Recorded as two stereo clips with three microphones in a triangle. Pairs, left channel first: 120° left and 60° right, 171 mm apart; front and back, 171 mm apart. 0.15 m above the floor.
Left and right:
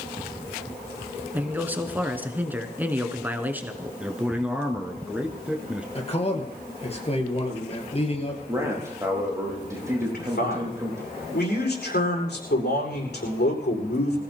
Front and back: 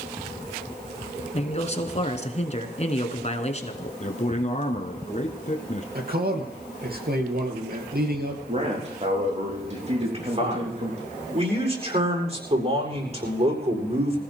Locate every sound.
1.3 s a man speaking: 15° left, 1.8 m
4.0 s a man speaking: 20° left, 1.7 m
6.0 s a man speaking: 170° left, 3 m
8.5 s a man speaking: 135° right, 6 m
10.0 s a man speaking: 130° left, 8 m